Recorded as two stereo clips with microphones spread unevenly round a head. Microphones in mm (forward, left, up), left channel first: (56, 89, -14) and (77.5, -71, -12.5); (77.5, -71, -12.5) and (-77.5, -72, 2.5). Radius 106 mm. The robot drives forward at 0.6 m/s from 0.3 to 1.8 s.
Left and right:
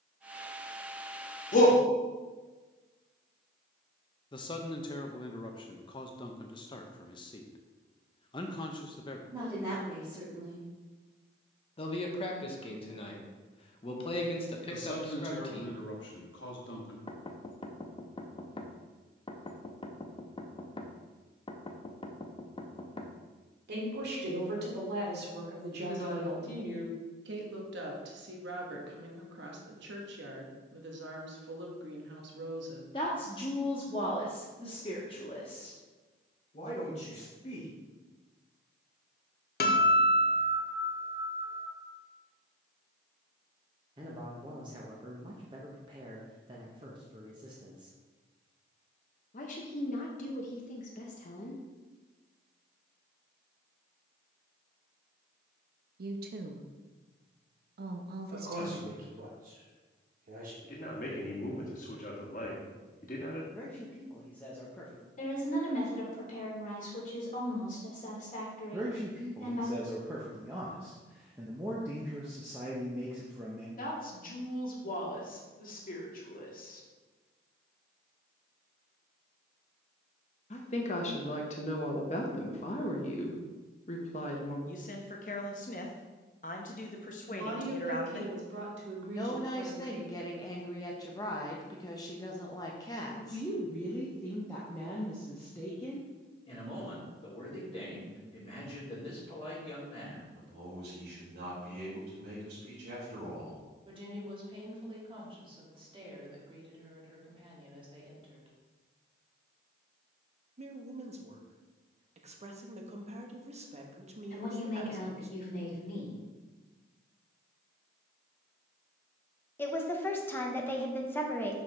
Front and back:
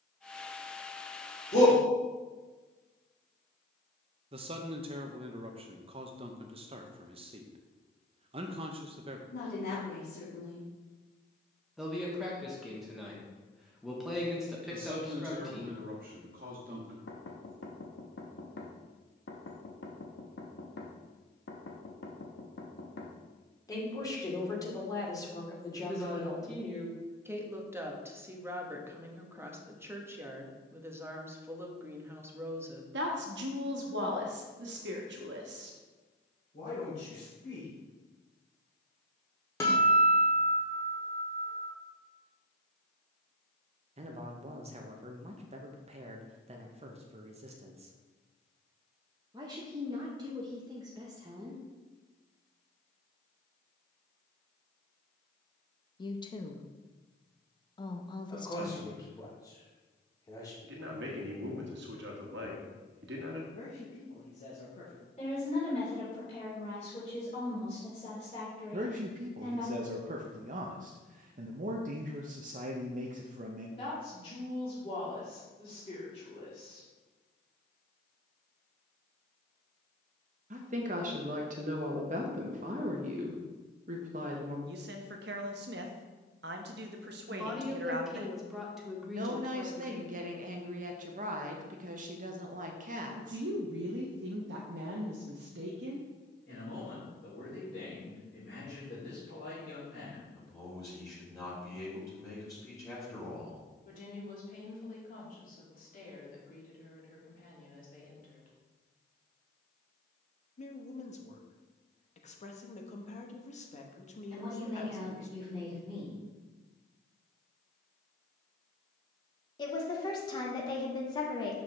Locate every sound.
1.5 s a shout: 55° left, 1.3 m; by 1.8 s 65° left, 1.2 m
4.3 s a man speaking: 140° left, 0.5 m
9.3 s a woman speaking: 10° right, 2.0 m
11.8 s a man speaking: 85° left, 1.0 m
14.7 s a man speaking: 125° left, 1.3 m
17.1 s knocking: 40° left, 0.8 m
23.7 s a woman speaking: 65° right, 2 m
25.8 s a woman speaking: 85° left, 3 m
27.2 s a woman speaking: 105° right, 1.2 m
32.9 s a woman speaking: 165° left, 1.2 m
36.5 s a man speaking: 50° left, 2.5 m
39.6 s a guitar: 80° left, 0.9 m
44.0 s a man speaking: 145° right, 0.7 m
49.3 s a woman speaking: 115° left, 0.7 m
56.0 s a woman speaking: 60° right, 0.6 m
58.3 s a man speaking: 60° right, 1.2 m
60.6 s a man speaking: 155° left, 1.2 m
63.5 s a man speaking: 20° left, 1.1 m
65.2 s a woman speaking: 60° left, 3 m
68.7 s a man speaking: 160° right, 0.6 m
73.8 s a woman speaking: 65° left, 1.9 m
80.5 s a woman speaking: 140° left, 0.8 m
84.7 s a man speaking: 150° left, 0.7 m
87.3 s a woman speaking: 90° right, 2 m
89.1 s a woman speaking: 160° left, 0.8 m
93.2 s a woman speaking: 175° left, 0.8 m
96.5 s a man speaking: 35° left, 3 m
100.3 s a man speaking: 65° right, 2.5 m
103.8 s a woman speaking: 25° right, 2.5 m
110.6 s a woman speaking: 35° right, 1.2 m
114.3 s a woman speaking: 70° left, 3 m
119.6 s a woman speaking: 35° left, 0.9 m